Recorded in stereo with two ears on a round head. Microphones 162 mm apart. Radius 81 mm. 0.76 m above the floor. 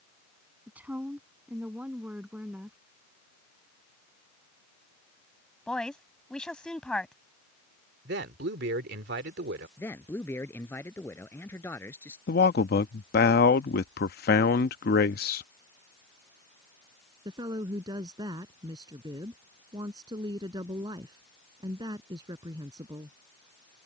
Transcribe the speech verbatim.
The tone and the one word were enough. Boys, we shall soon part. Then Bluebeard invited the widow. Then Bluebeard invited the widow and her daughters to. The Wogglebug bowed with profound grace. The fellow who does that, Mister Bibb, wants to lead a double life, and that is reprehensible.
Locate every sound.
0.7 s a woman speaking: 10° right (ahead or behind); by 2.8 s 5° right (ahead or behind)
5.7 s a woman speaking: 5° left (ahead or behind)
8.1 s a man speaking: 65° right (ahead or behind)
9.8 s a man speaking: 15° left (ahead or behind)
12.3 s a man speaking: 55° left (ahead or behind)
17.2 s a woman speaking: 25° right (ahead or behind)